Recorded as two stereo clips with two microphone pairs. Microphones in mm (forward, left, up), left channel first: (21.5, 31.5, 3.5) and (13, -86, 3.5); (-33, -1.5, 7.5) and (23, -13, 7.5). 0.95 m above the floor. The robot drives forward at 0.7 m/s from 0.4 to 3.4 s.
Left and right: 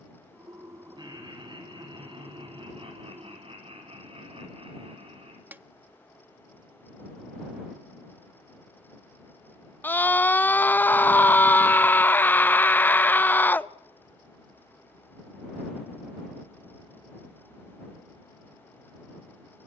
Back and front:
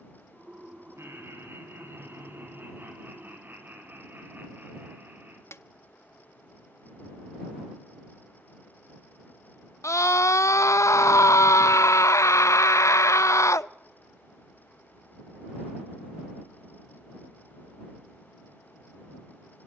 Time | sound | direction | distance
1.0 | laughter | 45° right | 5.5 m
5.5 | a snare drum | 160° right | 0.5 m
9.8 | a scream | 160° left | 0.6 m